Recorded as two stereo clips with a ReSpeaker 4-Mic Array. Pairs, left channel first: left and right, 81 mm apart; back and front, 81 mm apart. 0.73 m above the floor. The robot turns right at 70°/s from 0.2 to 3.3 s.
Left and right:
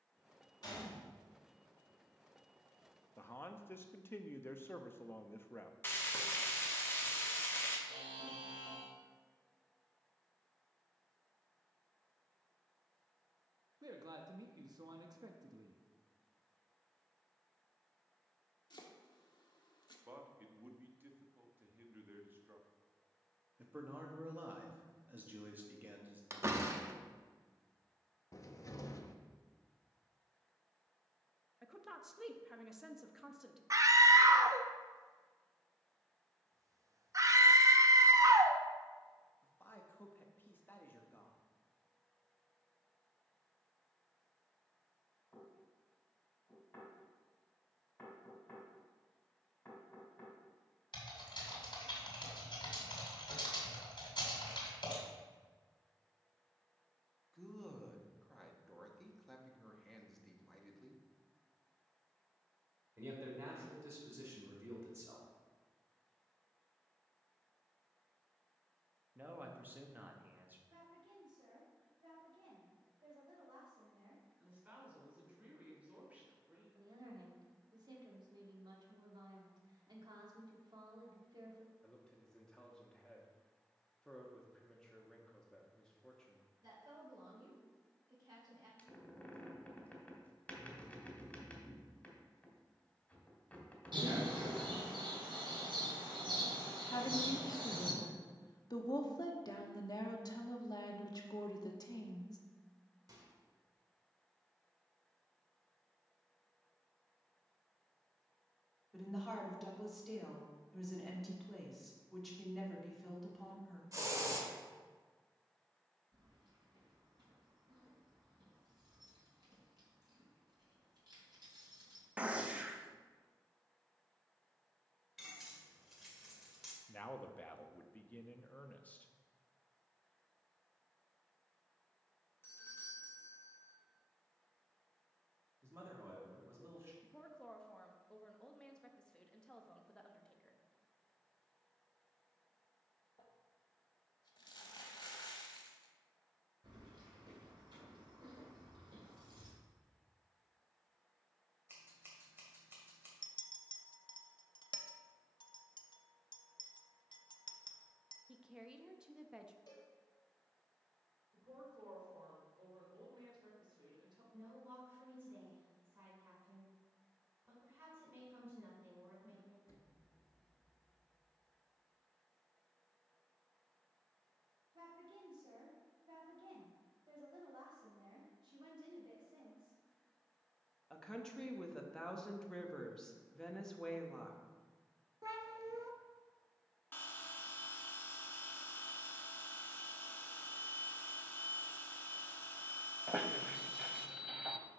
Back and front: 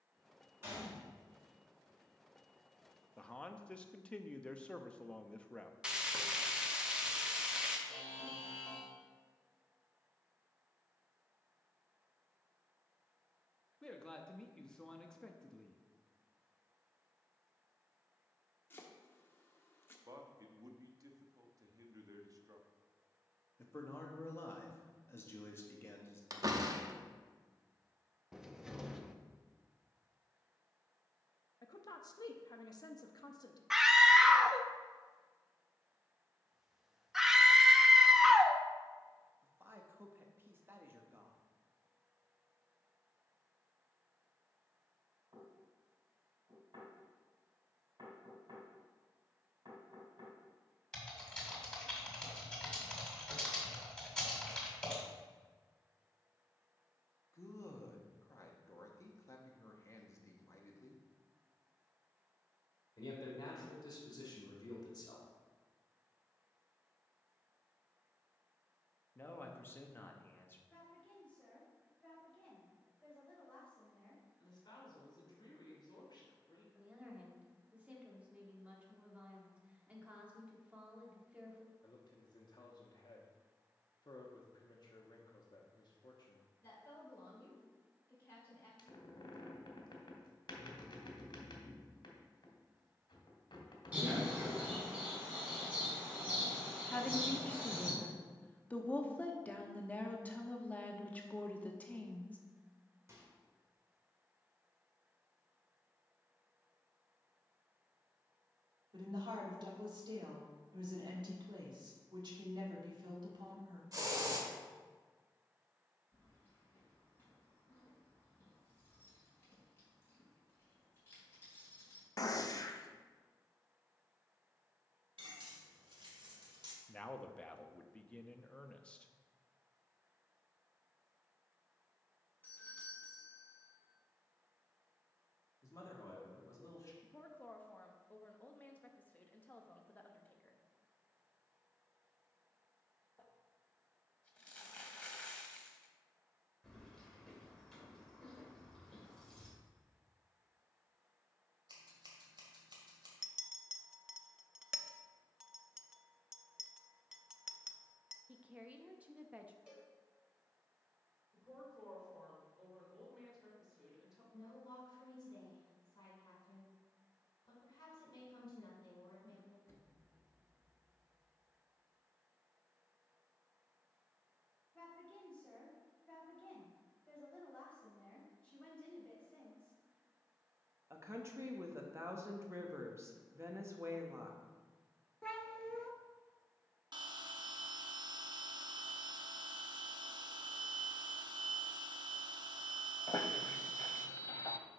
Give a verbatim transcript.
The Hans discontinued their service along this route. We are glad to meet you so unexpectedly. But it would be difficult to hinder their destruction. If Bernard were alive, as Julius began to... I could not sleep, having a sense of constant... A five kopeck piece, that is your god. Good, cried Dorothy, clapping her hands delightedly. And yet their natural disposition revealed itself. No, I presume not, he answered. Rap again, sir. Rap again. There's a little lass in there. An espousal is a dreary absorption of grief. On the other hand, the symptoms may be much more violent and cause him to fall into fearful... I looked at his intelligent head, furrowed with premature wrinkles that misfortune... That fellow belong you? The Captain Apple? Having reached the river, the wolf led down the narrow tongue of land which bordered the Thames. But in the heart of Douglas Dale, there is an empty place which can never be filled upon earth. Now the battle would begin in earnest. His mother, however, was a little... Sh Pour chloroform over an old man's breakfast food and telephone for the undertaker. He carried her to the bedroom. Pour chloroform over an old man's breakfast food until... No walk for me today, sighed Catherine. But perhaps it may come to nothing, or it may prove... Rap again, sir. Rap again. There's a little lass in there. She went in a bit since. A country with a thousand rivers, Venezuela.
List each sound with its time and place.
0.6 s a gunshot: 60° left, 3.5 m; by 1.0 s 85° left, 3.5 m
3.2 s a man speaking: 105° left, 0.5 m; by 5.7 s 115° left, 0.5 m
5.8 s frying: 65° left, 1.0 m
7.9 s a buzzer: 100° right, 1.6 m
13.8 s a man speaking: 105° right, 0.6 m
18.7 s chopping: 115° left, 0.8 m
20.1 s a man speaking: 30° right, 0.9 m
23.6 s a man speaking: 145° right, 1.1 m
26.3 s a door slam: 40° right, 0.7 m
28.3 s a cupboard door: 80° left, 0.5 m
31.6 s a woman speaking: 175° right, 0.7 m
33.7 s a scream: 85° right, 0.6 m
39.4 s a man speaking: 40° left, 0.8 m
45.3 s knocking: 25° left, 3 m
50.9 s typing on a keyboard: 100° left, 2 m
57.3 s a man speaking: 175° left, 1.0 m
63.0 s a man speaking: 145° right, 2.5 m
69.2 s a man speaking: 140° right, 0.9 m
70.7 s a woman speaking: 105° right, 3.5 m
74.4 s a woman speaking: 160° right, 3 m
76.8 s a woman speaking: 70° right, 1.7 m
81.8 s a man speaking: 170° left, 0.9 m
86.6 s a woman speaking: 120° right, 3 m
88.8 s a squeak: 165° left, 1.6 m
93.9 s a bird: 75° right, 3.5 m
96.9 s a woman speaking: 110° left, 1.0 m
103.1 s a microwave: 55° right, 1.8 m
108.9 s a woman speaking: straight ahead, 1.8 m
113.9 s a hiss: 45° right, 1.5 m
116.1 s keys jangling: 120° right, 3 m
122.2 s a gunshot: 160° right, 0.6 m
125.2 s cutlery clinking: 5° right, 1.8 m
126.9 s a man speaking: 125° left, 0.5 m
132.4 s a doorbell: 125° left, 1.5 m
135.6 s a man speaking: 140° right, 1.8 m
137.0 s a woman speaking: 150° left, 0.7 m
143.2 s crumpling: 105° left, 1.2 m
146.6 s keys jangling: 100° right, 2 m
151.7 s scissors: 25° right, 2 m
153.2 s a clink: 80° left, 0.5 m
158.3 s a woman speaking: 30° right, 0.6 m
159.7 s a cowbell: 75° left, 1.7 m
161.3 s a woman speaking: 85° right, 3 m
164.3 s a woman speaking: 150° right, 3.5 m
169.7 s an explosion: 130° left, 1.2 m
174.7 s a woman speaking: 105° right, 3.5 m
180.9 s a woman speaking: 15° left, 0.9 m
185.2 s a cat meowing: 105° right, 1.0 m
186.9 s a bell: 25° left, 0.5 m
193.1 s a squeak: 170° right, 0.6 m